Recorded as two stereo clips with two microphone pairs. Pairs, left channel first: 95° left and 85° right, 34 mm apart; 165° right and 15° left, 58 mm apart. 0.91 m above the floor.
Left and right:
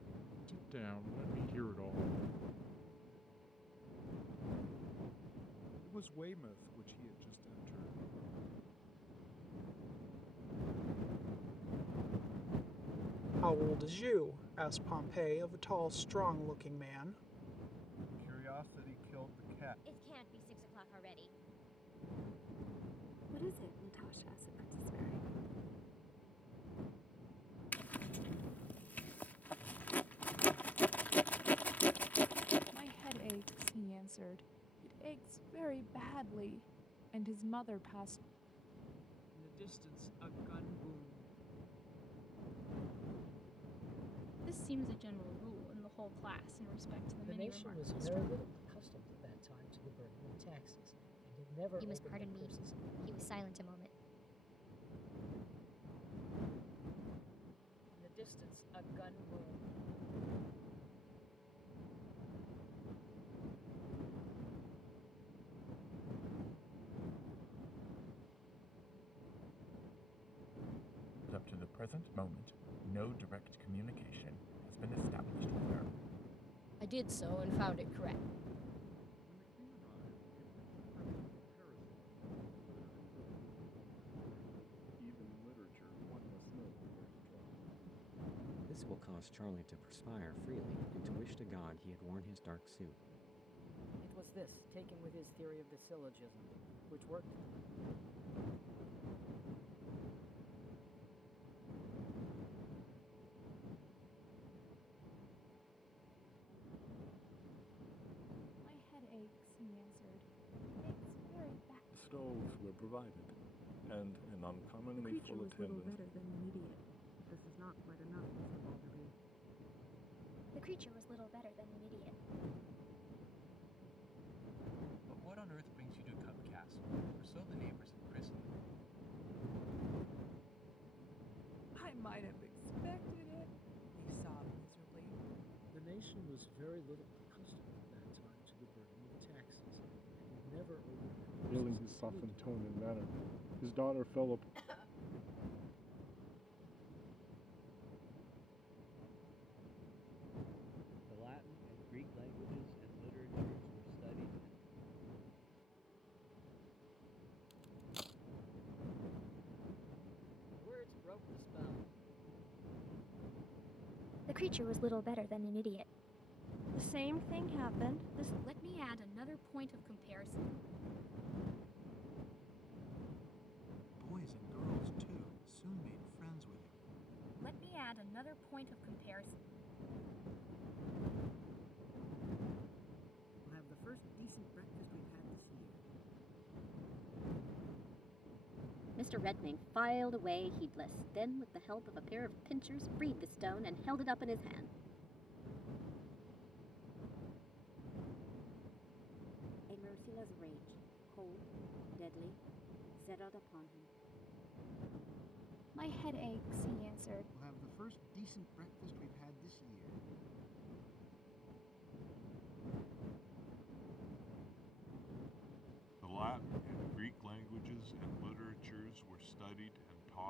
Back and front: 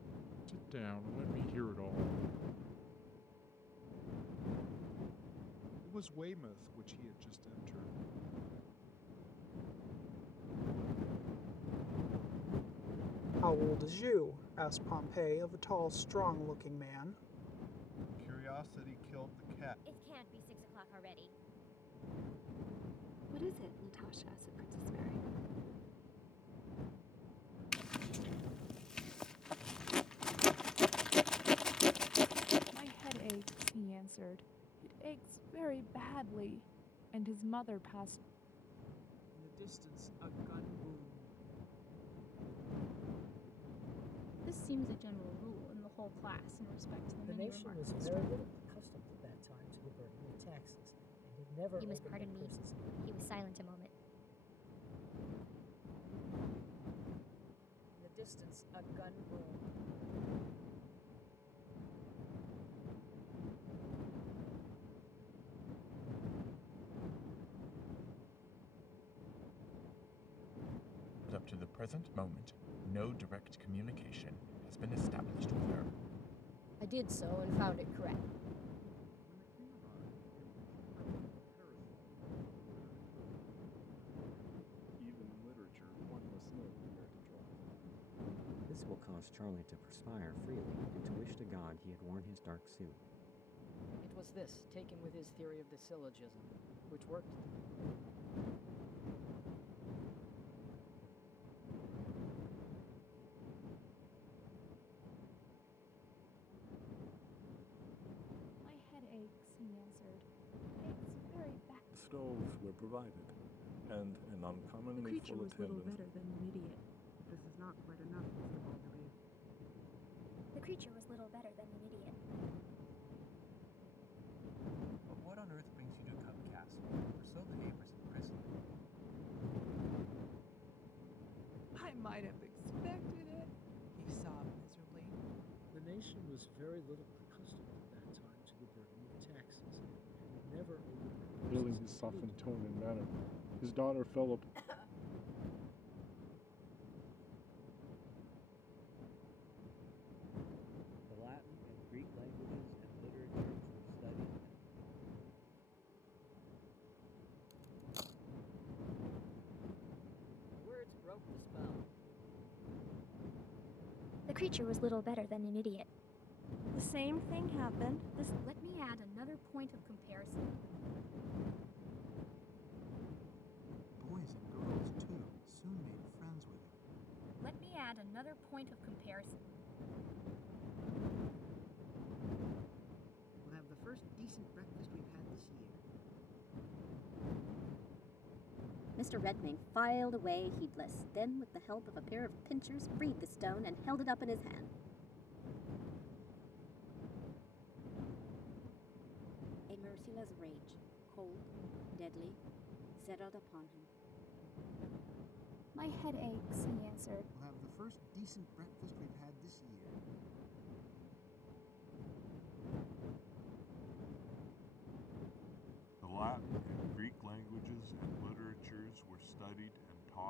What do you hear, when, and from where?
0.5 s a man speaking: 135° left
5.8 s a man speaking: 90° left
13.4 s a woman speaking: 170° right
18.2 s a man speaking: 75° right
19.9 s a woman speaking: 50° left
23.3 s a woman speaking: 85° left
27.7 s a zipper: 120° left
32.7 s a woman speaking: 160° left
39.3 s a woman speaking: 35° left
44.5 s a woman speaking: 175° right
47.3 s a man speaking: 30° right
51.8 s a woman speaking: 25° right
57.9 s a woman speaking: 45° left
71.3 s a man speaking: 110° left
76.8 s a woman speaking: straight ahead
79.3 s a man speaking: 20° right
85.0 s a man speaking: 105° left
88.7 s a man speaking: straight ahead
94.0 s a man speaking: 90° right
108.6 s a woman speaking: 135° left
111.9 s a man speaking: 60° left
115.0 s a woman speaking: 100° left
117.2 s a woman speaking: 50° right
120.5 s a woman speaking: 35° right
125.1 s a man speaking: 10° right
131.8 s a woman speaking: 85° left
135.7 s a man speaking: 45° right
141.5 s a man speaking: 55° right
144.6 s a cough: 155° left
151.1 s a man speaking: 20° right
157.5 s a crack: 5° right
160.6 s a man speaking: 140° left
164.3 s a woman speaking: 55° right
166.8 s a woman speaking: 40° right
168.4 s a woman speaking: 5° right
173.9 s a man speaking: 20° left
177.4 s a woman speaking: 75° left
183.4 s a man speaking: 90° left
189.0 s a woman speaking: 135° right
199.7 s a woman speaking: 110° left
205.8 s a woman speaking: 35° left
207.3 s a man speaking: 40° left
216.0 s a man speaking: 165° left